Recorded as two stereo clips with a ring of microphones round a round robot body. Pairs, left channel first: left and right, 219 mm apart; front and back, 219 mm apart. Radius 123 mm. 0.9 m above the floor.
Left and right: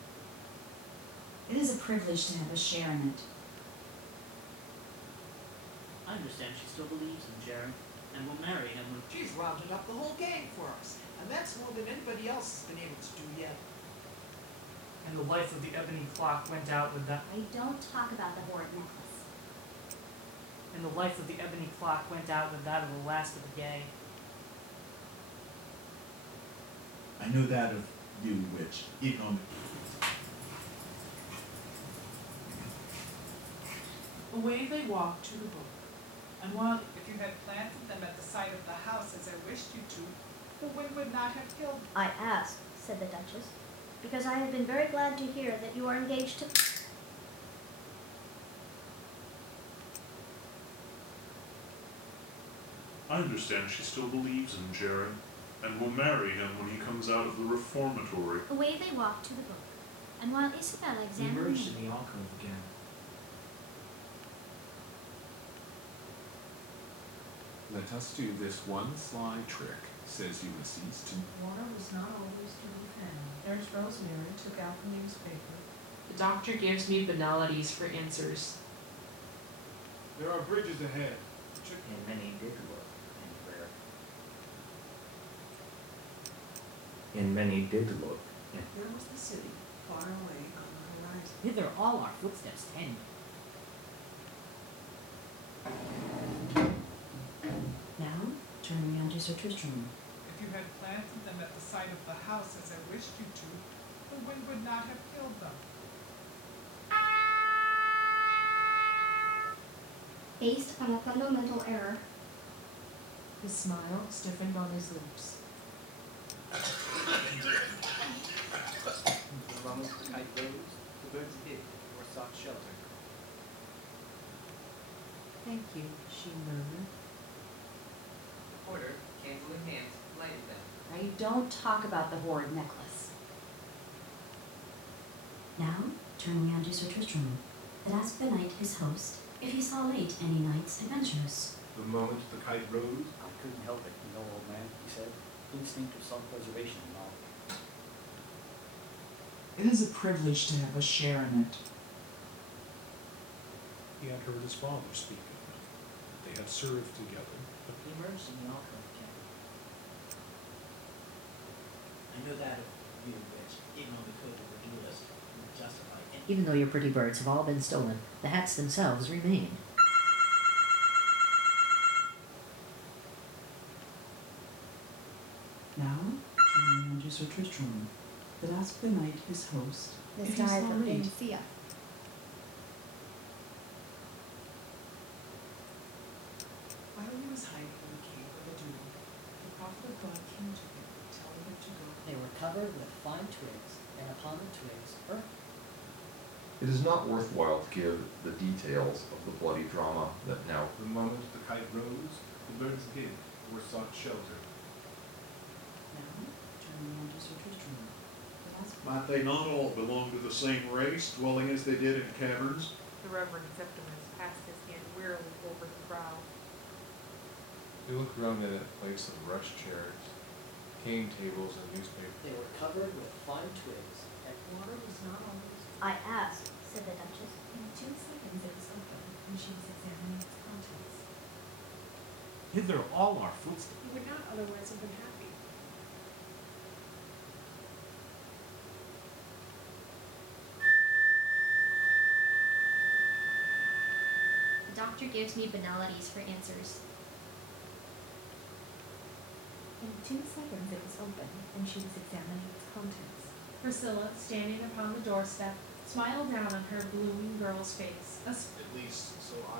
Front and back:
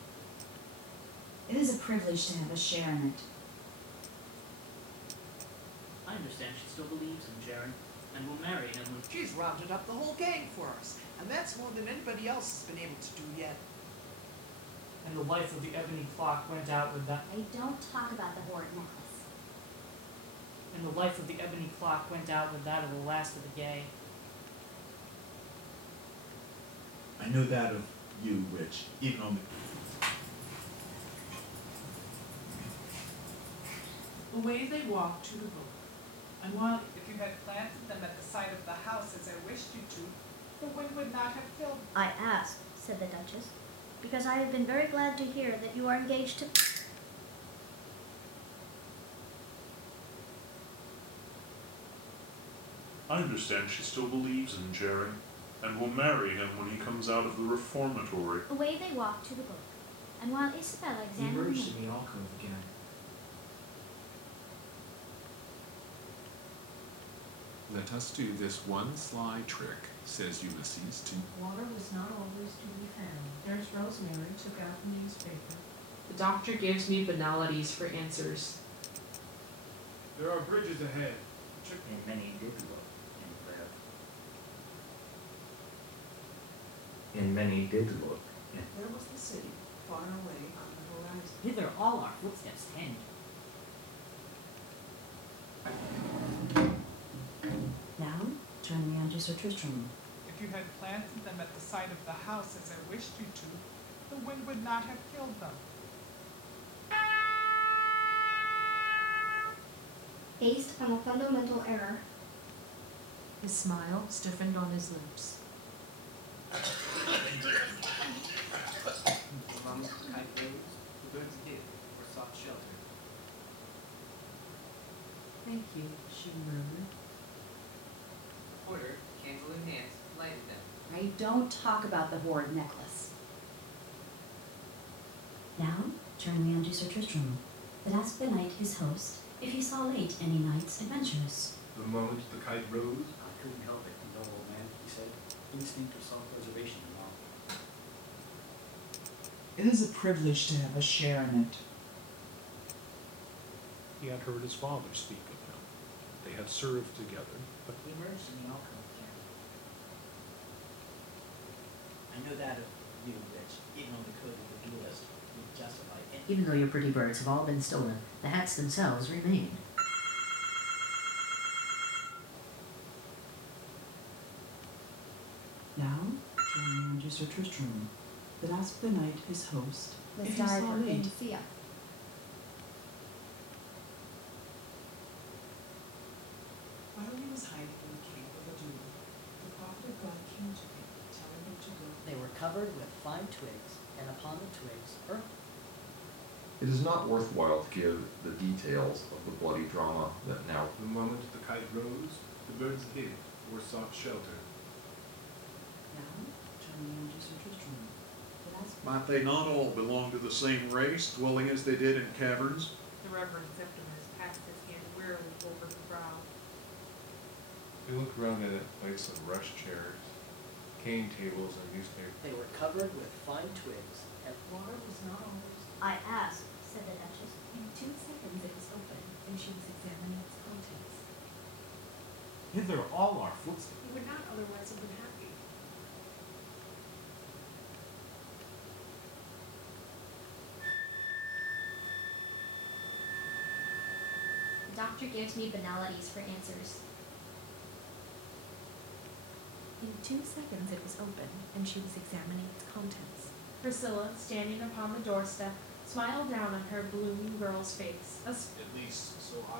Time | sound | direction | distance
1.5 | a woman speaking | 110° right | 1.0 m
6.1 | a man speaking | 80° right | 1.8 m
9.1 | a woman speaking | 140° left | 0.7 m
15.0 | a man speaking | 120° right | 1.0 m
17.3 | a woman speaking | 115° right | 1.1 m
20.7 | a man speaking | 165° right | 0.7 m
27.2 | a man speaking | 140° right | 1.3 m
29.5 | ticking | 130° right | 1.9 m
34.3 | a woman speaking | 10° right | 1.1 m
36.9 | a woman speaking | 80° right | 1.2 m
42.0 | a woman speaking | straight behind | 0.6 m
46.5 | chewing | 115° left | 0.5 m
53.1 | a man speaking | 120° left | 1.0 m
58.5 | a woman speaking | 85° right | 0.7 m
61.2 | a man speaking | 155° right | 2 m
67.7 | a man speaking | 170° right | 0.6 m
71.3 | a woman speaking | 135° right | 1.8 m
73.4 | a woman speaking | 115° right | 1.6 m
76.1 | a woman speaking | 105° right | 1.5 m
80.2 | a man speaking | 140° right | 1.4 m
81.9 | a man speaking | 175° right | 0.9 m
87.1 | a man speaking | 25° right | 0.8 m
88.7 | a woman speaking | 75° right | 1.4 m
91.4 | a man speaking | 50° right | 0.5 m
95.7 | a sliding door | straight behind | 0.5 m
98.0 | a woman speaking | 120° left | 1.0 m
100.3 | a woman speaking | 85° left | 0.9 m
106.9 | a trumpet | 120° right | 1.0 m
110.4 | a woman speaking | 135° right | 1.2 m
113.4 | a woman speaking | 160° left | 0.6 m
116.5 | a cough | 135° right | 0.6 m
119.5 | a man speaking | 5° right | 1.0 m
125.5 | a woman speaking | straight ahead | 0.5 m
128.5 | a man speaking | 150° right | 1.9 m
130.9 | a woman speaking | 175° left | 1.0 m
135.6 | a woman speaking | 110° right | 1.7 m
141.8 | a man speaking | 90° right | 2 m
143.2 | a man speaking | 10° right | 0.9 m
147.2 | a microwave | 150° right | 1.2 m
149.6 | a woman speaking | 30° left | 1.0 m
154.0 | a man speaking | 100° left | 0.6 m
157.8 | a man speaking | 75° right | 1.1 m
162.1 | a man speaking | 140° left | 1.1 m
166.3 | a man speaking | 35° right | 0.5 m
169.8 | a phone ringing | 145° right | 1.1 m
175.8 | a woman speaking | 140° right | 1.3 m
180.2 | a woman speaking | 55° right | 0.6 m
186.9 | a woman speaking | 90° right | 2 m
192.0 | a man speaking | 85° right | 0.9 m
196.6 | a man speaking | 135° right | 0.8 m
200.8 | a man speaking | 170° left | 1.2 m
205.9 | a woman speaking | 100° right | 1.0 m
208.8 | a man speaking | 145° left | 0.7 m
213.0 | a woman speaking | 10° right | 0.8 m
217.9 | a man speaking | 35° left | 0.7 m
222.2 | a man speaking | 150° left | 0.9 m
224.4 | a woman speaking | 85° right | 1.7 m
225.8 | a woman speaking | 5° right | 1.1 m
227.5 | a woman speaking | 115° right | 1.9 m
232.5 | a man speaking | 75° right | 0.6 m
233.8 | a woman speaking | 45° right | 0.9 m
240.6 | a flute | 75° right | 0.7 m
244.7 | a woman speaking | 75° right | 0.7 m
249.8 | a woman speaking | 170° left | 0.6 m
253.6 | a woman speaking | 90° right | 0.9 m
258.6 | a man speaking | 150° right | 2 m